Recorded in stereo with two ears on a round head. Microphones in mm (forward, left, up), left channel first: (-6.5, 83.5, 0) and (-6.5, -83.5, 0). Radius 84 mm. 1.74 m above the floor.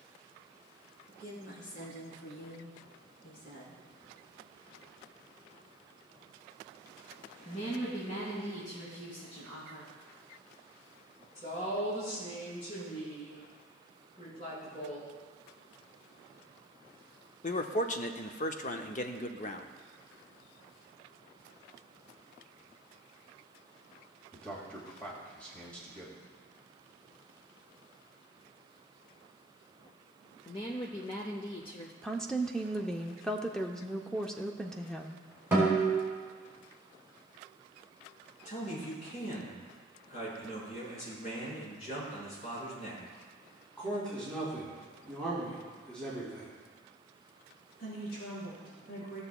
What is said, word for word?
Again, I sent in for you, he said. A man would be mad indeed to refuse such an offer. It's all the same to me, replied the bull. We were fortunate in the first run in getting good ground. The doctor clapped his hands together. A man would be mad indeed to refuse. Constantine Levine felt that there was no course open to him. Tell me if you can, cried Pinocchio as he ran and jumped on his father's neck. Corinth is nothing. The army is everything. Then he trembled, and a great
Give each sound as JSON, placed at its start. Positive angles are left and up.
{"t": 1.1, "sound": "a woman speaking", "side_deg": 50, "distance_m": 3.5}
{"t": 7.5, "sound": "a woman speaking", "side_deg": 40, "distance_m": 2.5}
{"t": 11.3, "sound": "a woman speaking", "side_deg": 35, "distance_m": 3.5}
{"t": 17.4, "sound": "a man speaking", "side_deg": 40, "distance_m": 0.7}
{"t": 24.3, "sound": "a man speaking", "side_deg": 5, "distance_m": 1.9}
{"t": 30.4, "sound": "a woman speaking", "side_deg": 30, "distance_m": 0.6}
{"t": 32.0, "sound": "a woman speaking", "side_deg": 5, "distance_m": 0.6}
{"t": 35.5, "sound": "a guitar", "side_deg": -10, "distance_m": 4.0}
{"t": 38.5, "sound": "a man speaking", "side_deg": 40, "distance_m": 4.0}
{"t": 43.8, "sound": "a man speaking", "side_deg": 5, "distance_m": 3.0}
{"t": 47.8, "sound": "a woman speaking", "side_deg": 50, "distance_m": 4.0}